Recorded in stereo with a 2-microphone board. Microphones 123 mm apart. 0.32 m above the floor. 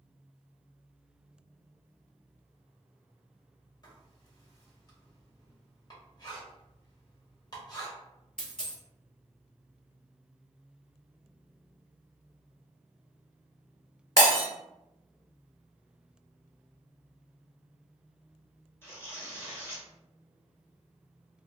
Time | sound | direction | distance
3.8 | writing | 35° left (ahead or behind) | 1.1 m
8.4 | a dropped coin | 5° left (ahead or behind) | 1.1 m
14.2 | breaking glass | 30° left (ahead or behind) | 1.1 m
18.8 | tearing paper | 20° left (ahead or behind) | 1.0 m